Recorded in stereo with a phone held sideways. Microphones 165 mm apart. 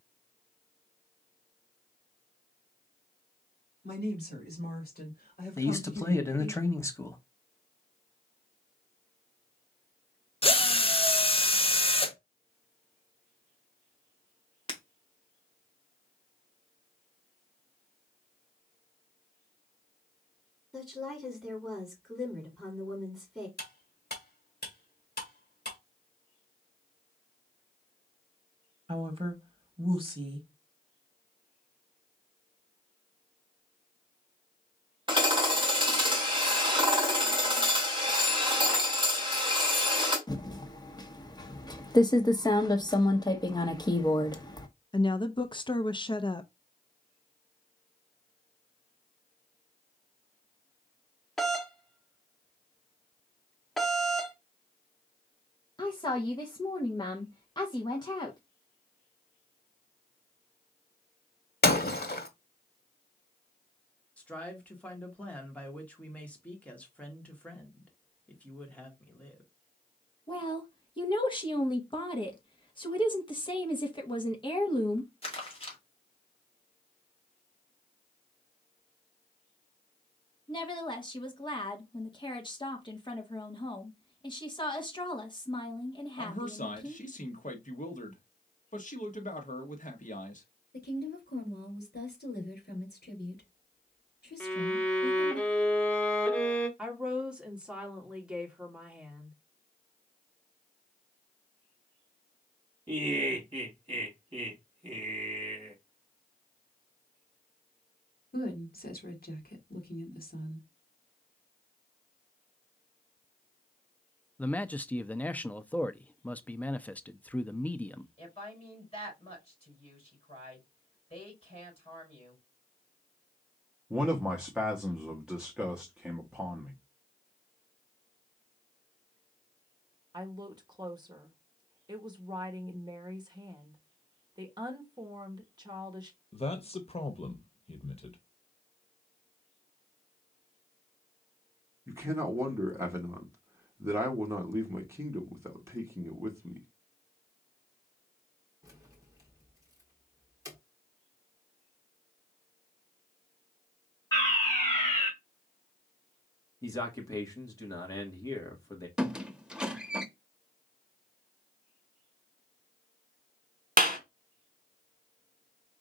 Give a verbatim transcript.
My name, sir, is Marston. I have. They used to play it in the training school. Such light as there was glimmered upon the woman's face. However, Wusi This is the sound of someone typing on a keyboard. And now the bookstore was shut up. I saw you this morning, ma'am, as you went out. Strive to find a plan by which we may speak as friend to friend, if you would have me live. Well, you know she only bought it, so it isn't the same as if it was an heirloom. Nevertheless, she was glad when the carriage stopped in front of her own home, and she saw Estralla smiling and happy. On her side, she seemed quite bewildered, but she looked about her with happy eyes. The kingdom of Cornwall was thus delivered from its tribute. Tristram, I rose and silently gave her my hand. Good, says Red Jacket, looking at the sun. The majesty of the national authority must be manifested through the medium. If I mean that much to you, she cried, they can't harm you. One of my spasms of disgust came upon me. I looked closer. It was writing in Mary's hand. The unformed, childish... That's the problem, he admitted. You cannot wonder, Avenant, that I will not leave my kingdom without taking it with me. These occupations do not end here, for they...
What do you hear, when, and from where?
3.8 s a woman speaking: 75° left (ahead or behind), 3.5 m; by 6.6 s 45° left (ahead or behind), 3 m
5.6 s a man speaking: 15° left (ahead or behind), 1.0 m
10.4 s a drill: 35° left (ahead or behind), 0.7 m
14.7 s breaking glass: 35° left (ahead or behind), 1.6 m
20.7 s a woman speaking: 5° left (ahead or behind), 2.5 m
23.6 s cutlery clinking: 80° left, 1.8 m
28.9 s a woman speaking: 35° right (ahead or behind), 2 m
35.1 s hammering: 30° right (ahead or behind), 2 m
40.3 s typing on a keyboard: 25° left (ahead or behind), 0.9 m
44.9 s a woman speaking: 30° left (ahead or behind), 0.5 m
51.4 s a doorbell: centre (ahead or behind), 0.9 m
55.8 s a woman speaking: 25° left (ahead or behind), 1.2 m
61.6 s breaking glass: 80° left, 1.4 m
64.2 s a man speaking: 10° left (ahead or behind), 1.7 m
70.3 s a woman speaking: 30° left (ahead or behind), 1.4 m
75.2 s crumpling: 35° left (ahead or behind), 2.5 m
80.5 s a woman speaking: 30° left (ahead or behind), 1.7 m
86.2 s a man speaking: 50° left (ahead or behind), 1.2 m
90.7 s a woman speaking: 80° left, 3 m
94.4 s a violin: 5° left (ahead or behind), 0.9 m
96.8 s a woman speaking: 5° right (ahead or behind), 2 m
102.9 s laughter: 30° right (ahead or behind), 2 m
108.3 s a woman speaking: 65° left (ahead or behind), 1.9 m
114.4 s a man speaking: 10° left (ahead or behind), 0.5 m
118.2 s a woman speaking: 40° left (ahead or behind), 4.5 m
123.9 s a man speaking: 5° right (ahead or behind), 1.2 m
130.1 s a woman speaking: 25° right (ahead or behind), 1.3 m
136.3 s a man speaking: 40° left (ahead or behind), 0.9 m
141.9 s a man speaking: 15° right (ahead or behind), 1.2 m
148.6 s keys jangling: 20° right (ahead or behind), 1.7 m
154.1 s a fire alarm: 25° left (ahead or behind), 3 m
156.6 s a man speaking: 20° left (ahead or behind), 1.8 m
159.0 s a squeak: 5° right (ahead or behind), 0.6 m
163.8 s a clap: 55° right (ahead or behind), 1.2 m